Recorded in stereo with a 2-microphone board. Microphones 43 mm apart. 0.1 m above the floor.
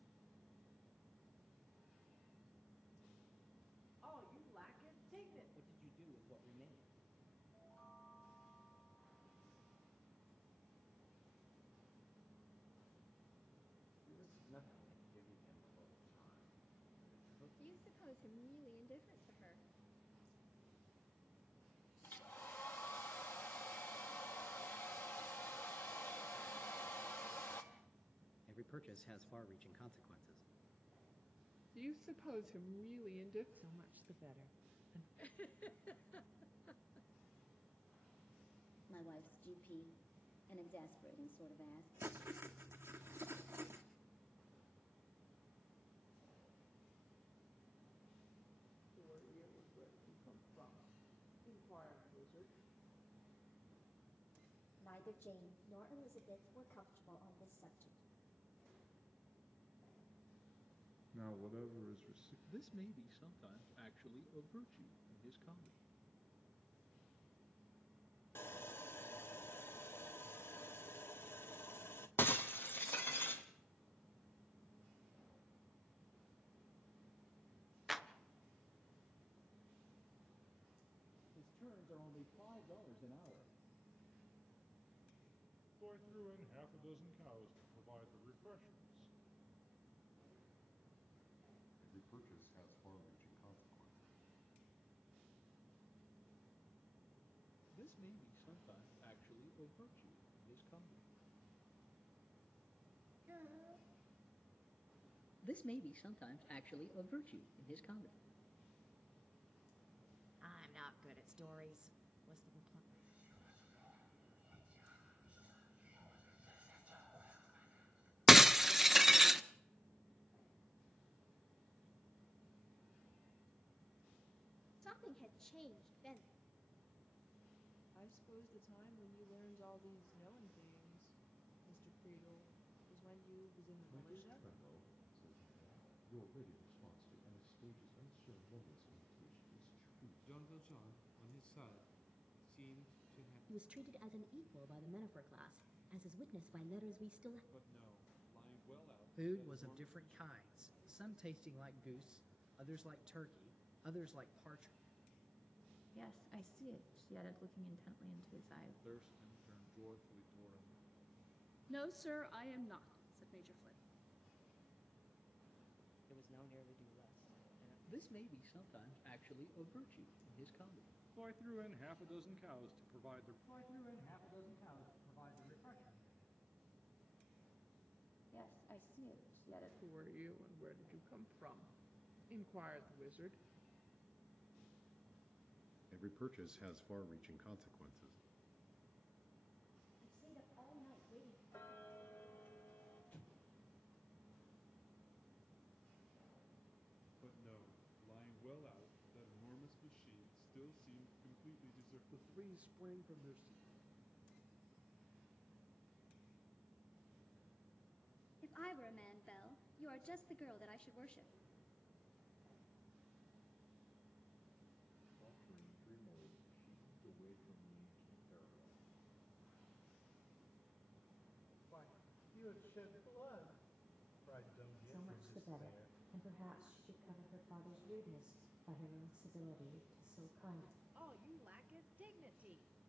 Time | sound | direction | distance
4.0 | a woman speaking | centre (ahead or behind) | 8 m
5.5 | a man speaking | 5° right (ahead or behind) | 2.5 m
7.5 | a chime | 40° left (ahead or behind) | 4.5 m
14.1 | a man speaking | 50° left (ahead or behind) | 5 m
17.6 | a woman speaking | 40° left (ahead or behind) | 1.8 m
22.0 | a hair dryer | 60° left (ahead or behind) | 2.5 m
28.5 | a man speaking | 20° left (ahead or behind) | 1.1 m
31.8 | a woman speaking | 10° right (ahead or behind) | 1.8 m
33.5 | a woman speaking | 45° right (ahead or behind) | 1.6 m
35.2 | a giggle | 35° left (ahead or behind) | 0.8 m
38.9 | a woman speaking | 55° left (ahead or behind) | 3 m
42.0 | writing | 75° right (ahead or behind) | 2.5 m
49.0 | a woman speaking | 30° left (ahead or behind) | 3.5 m
54.8 | a woman speaking | 55° left (ahead or behind) | 4.5 m
61.1 | a man speaking | 20° right (ahead or behind) | 1.8 m
62.5 | a man speaking | 10° left (ahead or behind) | 1.1 m
68.3 | sawing | 70° left (ahead or behind) | 0.6 m
72.2 | breaking glass | 55° left (ahead or behind) | 1.4 m
77.9 | a clap | 5° right (ahead or behind) | 0.9 m
81.3 | a man speaking | 20° left (ahead or behind) | 2.5 m
85.8 | a man speaking | 10° right (ahead or behind) | 3 m
91.8 | a man speaking | 60° left (ahead or behind) | 5 m
97.7 | a man speaking | 60° left (ahead or behind) | 2 m
103.3 | a child speaking | 55° right (ahead or behind) | 1.7 m
105.4 | a man speaking | 35° left (ahead or behind) | 1.7 m
110.4 | a woman speaking | 20° right (ahead or behind) | 1.1 m
112.9 | whispering | 30° right (ahead or behind) | 7.5 m
118.3 | breaking glass | 10° right (ahead or behind) | 0.7 m
124.8 | a woman speaking | 10° left (ahead or behind) | 1.7 m
128.0 | a woman speaking | 60° left (ahead or behind) | 2 m
133.9 | a man speaking | 25° left (ahead or behind) | 4 m
140.3 | a man speaking | 25° left (ahead or behind) | 2.5 m
143.5 | a woman speaking | 30° right (ahead or behind) | 1.7 m
147.5 | a man speaking | 25° left (ahead or behind) | 3 m
149.2 | a man speaking | 20° right (ahead or behind) | 1.1 m
155.9 | a woman speaking | 15° left (ahead or behind) | 1.7 m
158.8 | a man speaking | 20° right (ahead or behind) | 1.2 m
161.7 | a woman speaking | centre (ahead or behind) | 1.3 m
166.1 | a man speaking | 35° left (ahead or behind) | 2.5 m
167.9 | a man speaking | 35° left (ahead or behind) | 1.7 m
171.2 | a man speaking | 15° right (ahead or behind) | 1.3 m
173.5 | a man speaking | 65° left (ahead or behind) | 6.5 m
178.3 | a woman speaking | 65° left (ahead or behind) | 3.5 m
179.8 | a woman speaking | 35° right (ahead or behind) | 1.6 m
185.9 | a man speaking | 15° right (ahead or behind) | 1.2 m
190.0 | a woman speaking | 20° left (ahead or behind) | 5.5 m
191.5 | ticking | 80° left | 4.5 m
193.1 | an explosion | 40° left (ahead or behind) | 3.5 m
197.2 | a man speaking | 20° left (ahead or behind) | 2 m
202.1 | a man speaking | 35° right (ahead or behind) | 1.7 m
208.4 | a woman speaking | 30° left (ahead or behind) | 1.8 m
215.1 | a man speaking | 70° left (ahead or behind) | 8.5 m
221.7 | a man speaking | 70° left (ahead or behind) | 6 m
224.9 | a woman speaking | 25° right (ahead or behind) | 5 m
230.9 | a woman speaking | 40° right (ahead or behind) | 1.8 m